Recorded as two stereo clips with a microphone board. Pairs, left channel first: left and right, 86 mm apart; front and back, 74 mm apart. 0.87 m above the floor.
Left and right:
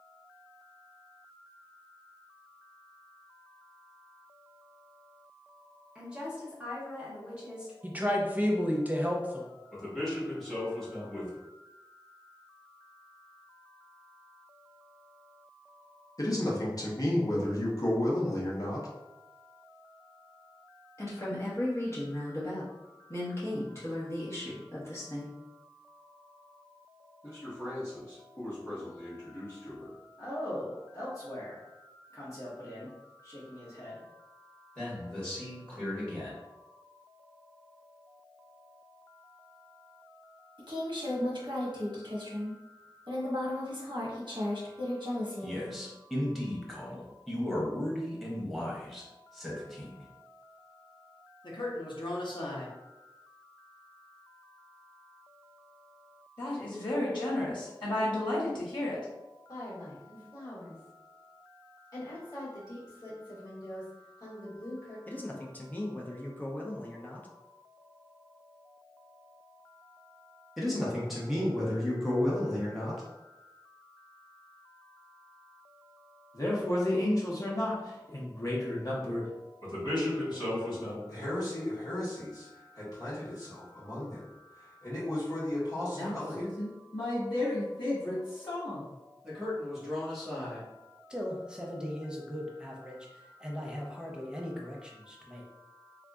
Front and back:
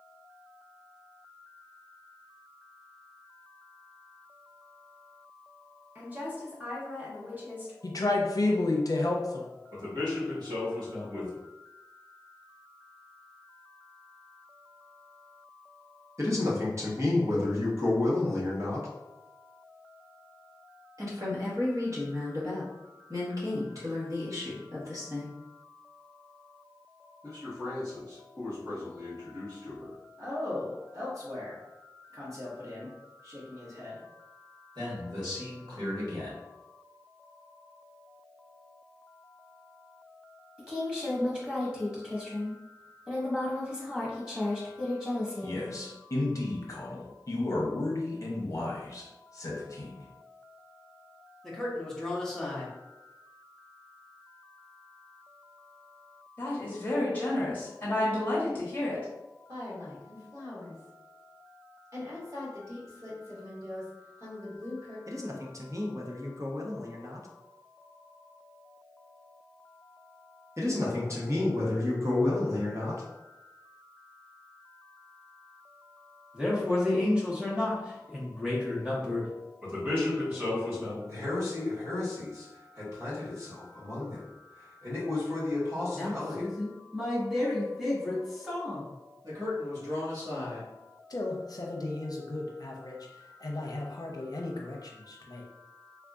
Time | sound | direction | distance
6.0 | a woman speaking | 150° right | 1.0 m
7.8 | a woman speaking | 20° right | 0.5 m
9.7 | a man speaking | 175° left | 1.4 m
16.2 | a man speaking | 130° left | 0.9 m
21.0 | a woman speaking | 145° left | 1.2 m
27.2 | a man speaking | 145° left | 1.4 m
30.2 | a man speaking | 140° left | 1.4 m
34.8 | a man speaking | 170° left | 1.8 m
40.6 | a woman speaking | 100° right | 1.1 m
45.4 | a man speaking | straight ahead | 0.7 m
51.4 | a man speaking | 85° left | 0.8 m
56.4 | a woman speaking | 65° left | 0.9 m
59.5 | a woman speaking | 135° left | 1.9 m
65.1 | a man speaking | 155° left | 0.5 m
70.6 | a man speaking | straight behind | 0.8 m
76.3 | a man speaking | 105° left | 0.9 m
79.6 | a man speaking | 120° left | 1.7 m
81.1 | a man speaking | 130° left | 1.7 m
85.9 | a man speaking | 95° left | 1.4 m
89.2 | a man speaking | 175° right | 1.5 m
91.1 | a man speaking | 10° right | 0.6 m